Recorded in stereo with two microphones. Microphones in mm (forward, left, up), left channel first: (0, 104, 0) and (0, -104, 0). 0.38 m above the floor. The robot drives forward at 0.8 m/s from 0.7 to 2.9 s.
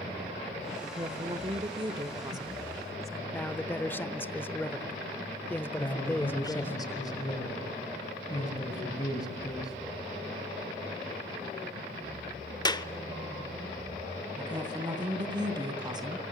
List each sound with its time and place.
0.8 s a woman speaking: 25° right (ahead or behind), 0.9 m; by 3.2 s 15° right (ahead or behind), 1.6 m
3.3 s a man speaking: 10° left (ahead or behind), 1.0 m
5.8 s a man speaking: 20° left (ahead or behind), 7 m
12.7 s a clap: 20° left (ahead or behind), 0.7 m
14.4 s a woman speaking: 20° right (ahead or behind), 3 m